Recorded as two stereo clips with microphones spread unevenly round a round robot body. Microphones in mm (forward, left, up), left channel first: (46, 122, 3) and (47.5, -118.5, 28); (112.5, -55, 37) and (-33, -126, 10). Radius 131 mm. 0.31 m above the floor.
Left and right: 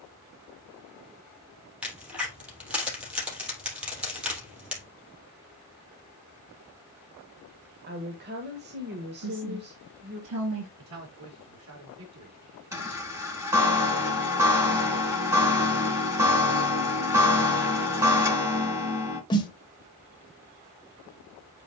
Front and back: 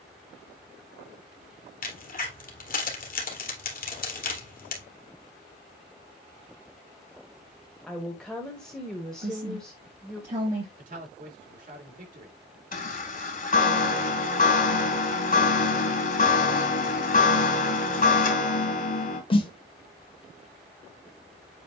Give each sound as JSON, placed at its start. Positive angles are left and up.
{"t": 1.8, "sound": "a crack", "azimuth_deg": -5, "distance_m": 3.0}
{"t": 7.9, "sound": "a woman speaking", "azimuth_deg": -70, "distance_m": 1.7}
{"t": 9.2, "sound": "a woman speaking", "azimuth_deg": -110, "distance_m": 4.5}
{"t": 10.8, "sound": "a man speaking", "azimuth_deg": -125, "distance_m": 4.0}
{"t": 12.7, "sound": "a chime", "azimuth_deg": -10, "distance_m": 3.5}
{"t": 19.3, "sound": "a snare drum", "azimuth_deg": 65, "distance_m": 1.3}